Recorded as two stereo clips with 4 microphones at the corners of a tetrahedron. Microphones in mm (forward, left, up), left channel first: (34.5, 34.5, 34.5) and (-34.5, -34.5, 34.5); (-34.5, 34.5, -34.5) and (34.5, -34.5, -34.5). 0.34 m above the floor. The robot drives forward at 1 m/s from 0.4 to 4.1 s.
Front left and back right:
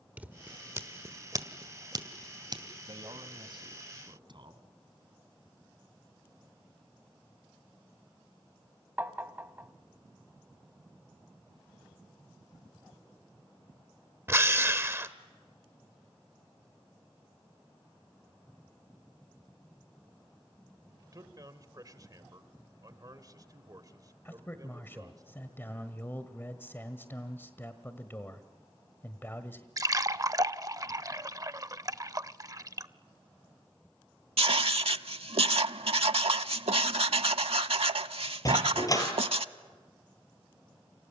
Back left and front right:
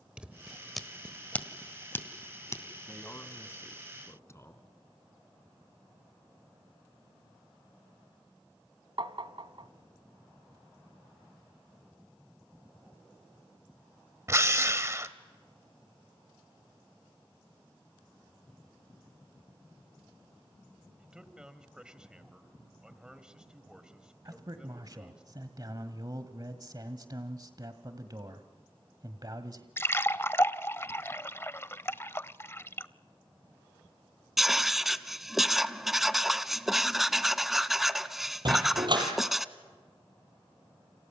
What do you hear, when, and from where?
0.2 s scissors: 100° right, 1.3 m; by 2.6 s 170° right, 2.5 m
2.8 s a man speaking: 155° right, 1.9 m; by 4.7 s 165° right, 3 m
9.0 s tapping: 65° right, 1.5 m
14.3 s a drill: 85° right, 0.8 m
21.0 s a man speaking: 120° right, 1.8 m
24.2 s a man speaking: 15° right, 1.6 m
29.8 s a splash: 170° right, 0.6 m
34.4 s writing: 130° right, 0.5 m
38.5 s a dog barking: 5° right, 4.5 m